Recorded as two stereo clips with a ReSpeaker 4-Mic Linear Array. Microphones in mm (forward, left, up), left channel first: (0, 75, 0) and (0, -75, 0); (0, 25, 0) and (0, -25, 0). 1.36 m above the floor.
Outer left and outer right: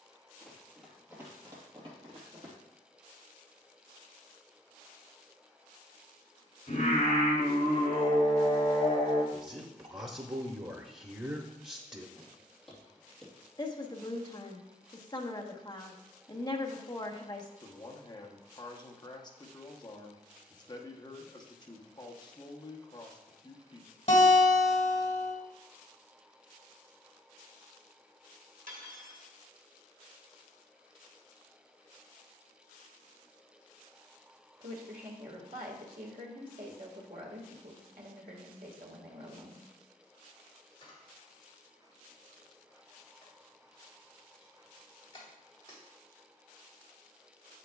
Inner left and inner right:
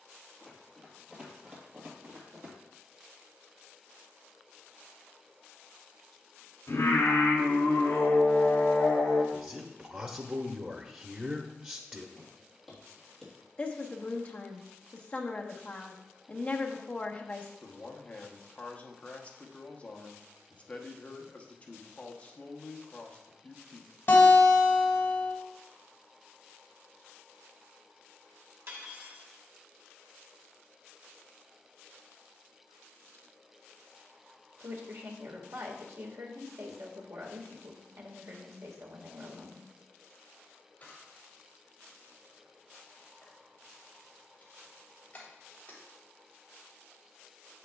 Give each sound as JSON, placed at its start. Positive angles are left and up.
{"t": 0.4, "sound": "running footsteps", "side_deg": 5, "distance_m": 2.5}
{"t": 6.7, "sound": "singing", "side_deg": 55, "distance_m": 3.0}
{"t": 9.3, "sound": "a man speaking", "side_deg": -30, "distance_m": 0.7}
{"t": 12.2, "sound": "footsteps", "side_deg": 0, "distance_m": 3.5}
{"t": 13.6, "sound": "a woman speaking", "side_deg": 25, "distance_m": 1.1}
{"t": 17.6, "sound": "a man speaking", "side_deg": 25, "distance_m": 0.9}
{"t": 24.1, "sound": "a guitar", "side_deg": 45, "distance_m": 1.7}
{"t": 28.7, "sound": "cutlery clinking", "side_deg": -60, "distance_m": 1.6}
{"t": 34.6, "sound": "a woman speaking", "side_deg": -75, "distance_m": 1.7}
{"t": 40.8, "sound": "a camera shutter", "side_deg": 30, "distance_m": 3.0}